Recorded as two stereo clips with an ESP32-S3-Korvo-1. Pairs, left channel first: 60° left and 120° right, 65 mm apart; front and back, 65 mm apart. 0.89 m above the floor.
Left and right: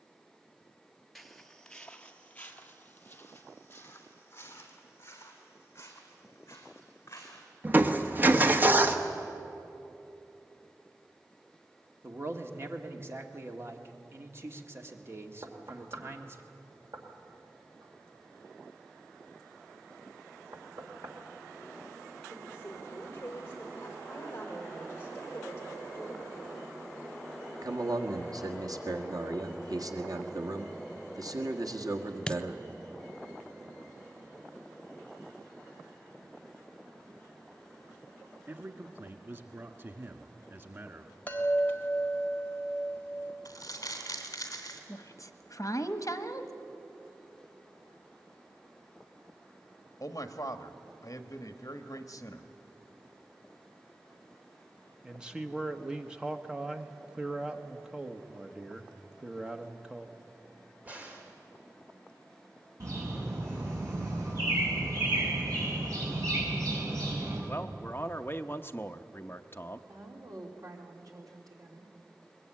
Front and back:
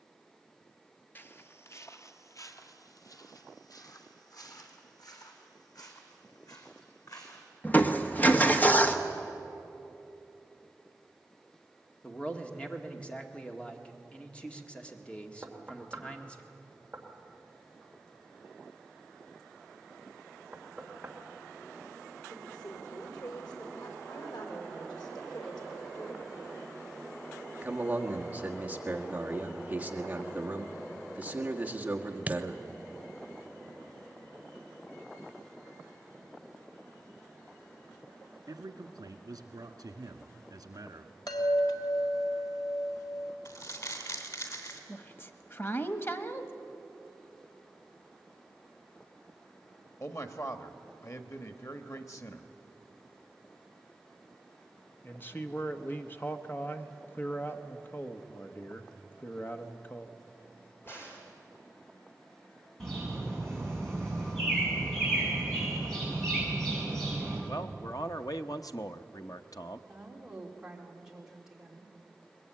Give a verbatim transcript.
The world has never been exactly alike any two successive days from the time its "Come along then," said Miss Berengaria, hastening out of the room. "The sooner this is over, the better." Every complaint was brought to him as a matter of... What? Crying, child? Oh, my father, I have been a very great sinner. And see where it leaves Hawkeye? Clear out in the cold, my dear. Clear out in the cold. Well, we're on our way once more, remarked Tom. Oh, cried all the children together.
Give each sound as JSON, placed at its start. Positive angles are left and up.
{"t": 1.1, "sound": "footsteps", "azimuth_deg": -30, "distance_m": 1.0}
{"t": 7.6, "sound": "crushing", "azimuth_deg": -60, "distance_m": 1.2}
{"t": 12.0, "sound": "a man speaking", "azimuth_deg": -70, "distance_m": 1.8}
{"t": 15.4, "sound": "knocking", "azimuth_deg": -105, "distance_m": 2.5}
{"t": 22.3, "sound": "a woman speaking", "azimuth_deg": 5, "distance_m": 4.0}
{"t": 27.6, "sound": "a man speaking", "azimuth_deg": -115, "distance_m": 1.7}
{"t": 32.3, "sound": "a dropped coin", "azimuth_deg": 130, "distance_m": 0.7}
{"t": 38.5, "sound": "a man speaking", "azimuth_deg": -170, "distance_m": 1.6}
{"t": 41.3, "sound": "a chime", "azimuth_deg": 0, "distance_m": 1.7}
{"t": 43.5, "sound": "crumpling", "azimuth_deg": 30, "distance_m": 3.0}
{"t": 44.9, "sound": "a woman speaking", "azimuth_deg": 45, "distance_m": 1.2}
{"t": 50.0, "sound": "a man speaking", "azimuth_deg": 35, "distance_m": 1.3}
{"t": 55.0, "sound": "a man speaking", "azimuth_deg": -45, "distance_m": 1.2}
{"t": 60.8, "sound": "a crack", "azimuth_deg": -55, "distance_m": 3.0}
{"t": 62.8, "sound": "a bird", "azimuth_deg": -85, "distance_m": 7.5}
{"t": 67.5, "sound": "a man speaking", "azimuth_deg": 5, "distance_m": 0.7}
{"t": 69.9, "sound": "a woman speaking", "azimuth_deg": -100, "distance_m": 3.0}